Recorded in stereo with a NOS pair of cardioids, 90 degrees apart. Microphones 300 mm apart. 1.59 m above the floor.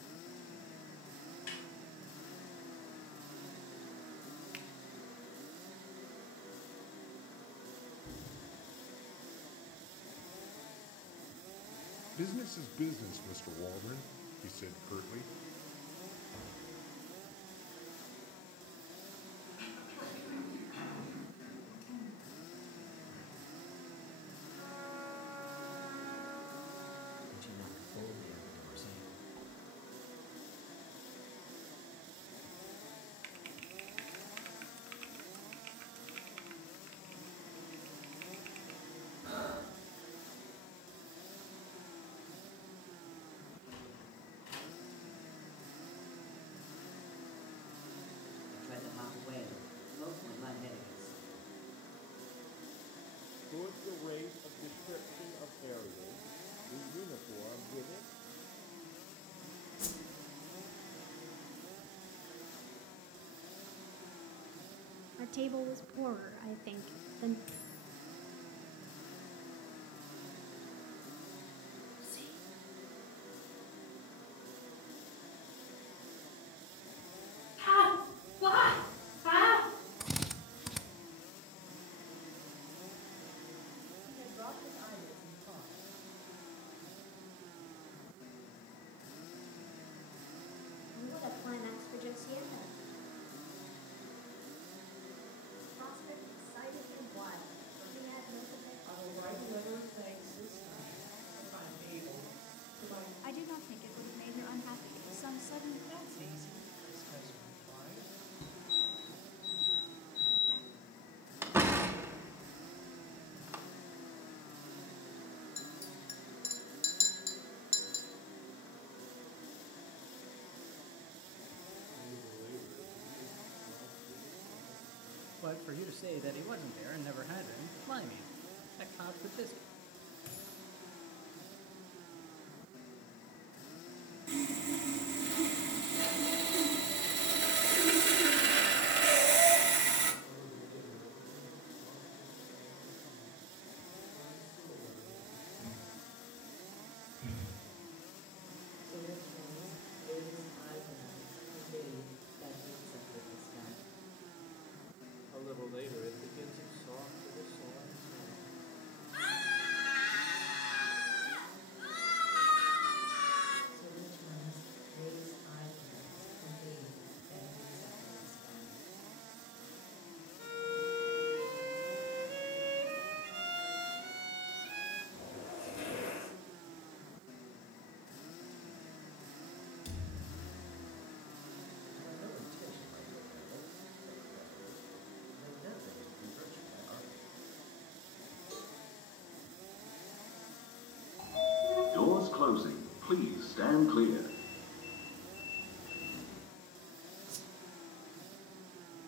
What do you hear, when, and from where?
1.5 s a snare drum: 60° left, 5.5 m
4.5 s a finger snap: 5° right, 1.1 m
8.1 s a thud: 30° left, 3 m
12.2 s a man speaking: 30° left, 0.6 m
16.3 s tapping: 5° left, 1.6 m
19.4 s throat clearing: 65° left, 5.5 m
24.5 s a trumpet: 60° right, 3 m
27.3 s a man speaking: 55° left, 1.6 m
29.4 s a whoosh: 25° right, 2 m
33.2 s typing on a keyboard: 65° right, 0.9 m
39.2 s breathing: 40° right, 5.5 m
43.5 s a sliding door: 65° left, 5.5 m
48.5 s a man speaking: straight ahead, 3.5 m
53.5 s a man speaking: 20° left, 0.6 m
59.8 s a whoosh: 45° left, 1.8 m
65.2 s a woman speaking: 60° right, 0.5 m
67.5 s a dropped coin: 35° left, 3 m
72.0 s whispering: 60° left, 4 m
77.6 s a scream: 60° left, 5.5 m
80.0 s a drill: straight ahead, 0.6 m
84.1 s a woman speaking: 15° right, 3.5 m
90.9 s a woman speaking: 45° left, 3 m
95.6 s a woman speaking: 65° right, 3.5 m
98.8 s a woman speaking: 45° right, 3 m
103.2 s a woman speaking: 65° left, 0.9 m
105.9 s a woman speaking: straight ahead, 3 m
108.4 s a fire alarm: 25° left, 1.7 m
111.4 s a door slam: 10° right, 1.0 m
115.6 s a clink: 20° left, 1.6 m
121.9 s a man speaking: 60° right, 6 m
125.4 s a man speaking: 55° right, 0.7 m
130.2 s a dropped coin: 50° left, 3 m
134.3 s sawing: 35° right, 1.3 m
140.2 s a man speaking: 55° left, 4.5 m
145.6 s laughter: 40° right, 5.5 m
148.8 s a woman speaking: 5° left, 2 m
155.3 s a man speaking: 5° left, 2 m
159.1 s a scream: 60° left, 3.5 m
163.7 s a woman speaking: 50° left, 4 m
170.4 s a violin: 40° right, 1.4 m
175.1 s a zipper: 60° left, 2.5 m
179.8 s a thud: 25° left, 3.5 m
181.9 s a man speaking: 45° right, 2.0 m
188.5 s a cowbell: 60° right, 4.5 m
191.2 s a sliding door: 50° left, 1.0 m
197.3 s a whoosh: 60° right, 0.6 m